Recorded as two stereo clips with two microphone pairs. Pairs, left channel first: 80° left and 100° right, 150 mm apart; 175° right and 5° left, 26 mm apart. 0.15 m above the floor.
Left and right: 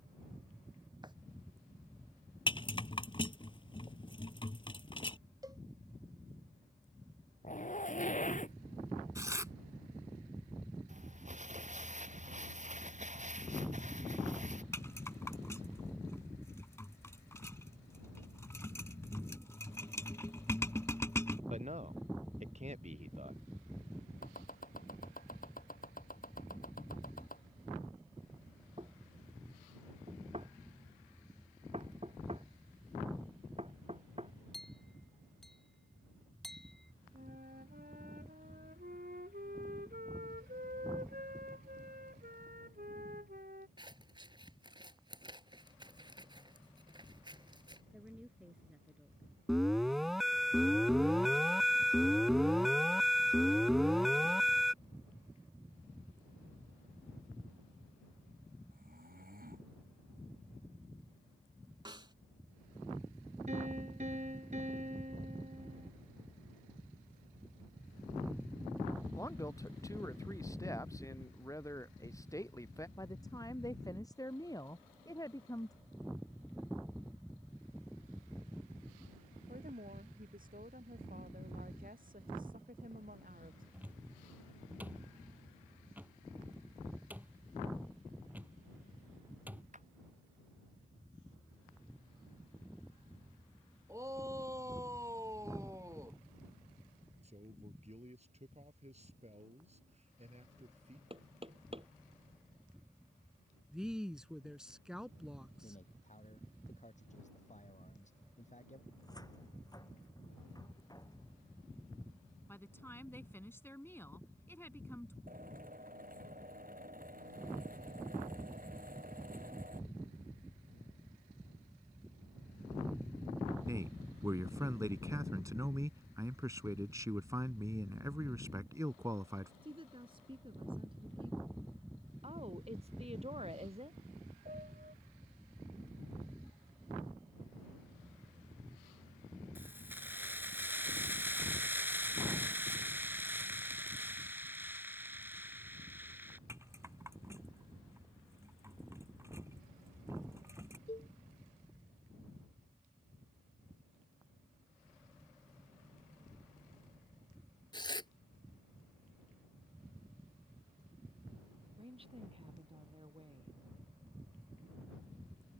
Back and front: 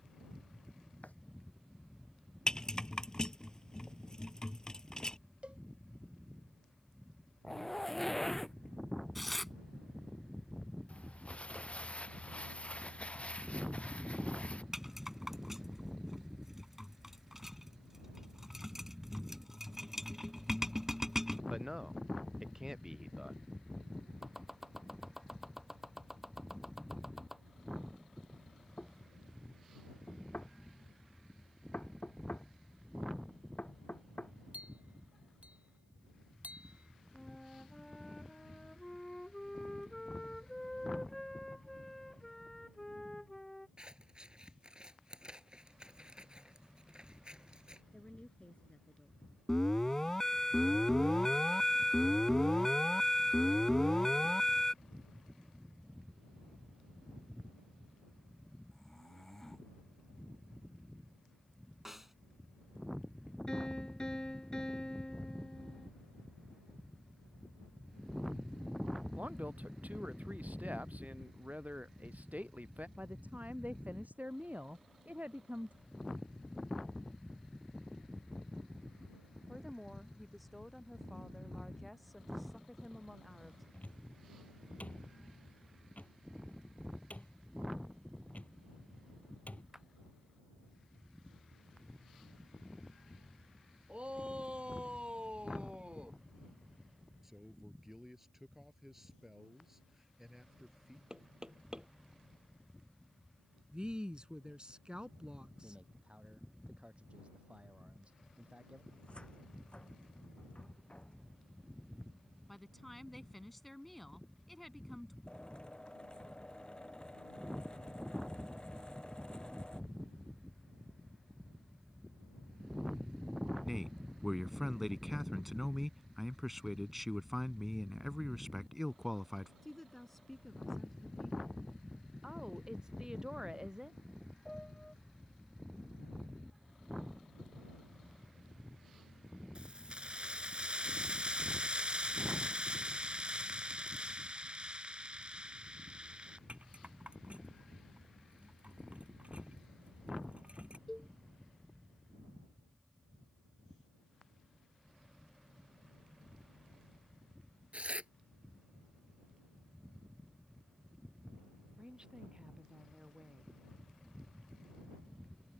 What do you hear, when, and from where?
1.0 s a running tap: 160° right
2.5 s a rattle: 130° left
5.4 s a cowbell: 35° right
7.4 s a zipper: 110° left
9.2 s tearing paper: 100° right
10.9 s crumpling: 135° right
14.7 s a rattle: 65° left
21.5 s a man speaking: 65° right
24.2 s chopping: 85° left
28.8 s knocking: 145° right
34.5 s a clink: 10° right
37.1 s a flute: 100° right
43.8 s scissors: 45° right
47.9 s a woman speaking: 175° left
49.5 s an alarm: 170° left
58.7 s snoring: 95° right
61.9 s a snare drum: 70° right
63.5 s a piano: 120° right
69.2 s a man speaking: 10° left
73.0 s a woman speaking: 15° left
79.5 s a woman speaking: 85° right
83.7 s a cupboard door: straight behind
89.7 s a clap: 70° right
93.9 s a shout: 35° right
97.2 s a man speaking: 70° right
101.1 s knocking: 55° right
103.7 s a woman speaking: 20° right
105.6 s a man speaking: 45° left
108.9 s a cupboard door: 140° left
112.5 s a woman speaking: 120° left
115.3 s a drill: 120° right
123.7 s a man speaking: 75° right
129.6 s a woman speaking: 100° right
132.2 s a woman speaking: 55° right
134.4 s a piano: 110° right
139.6 s keys jangling: 30° right
146.5 s a rattle: 30° right
150.9 s a cowbell: 115° left
157.7 s tearing paper: 25° left
161.8 s a woman speaking: 50° right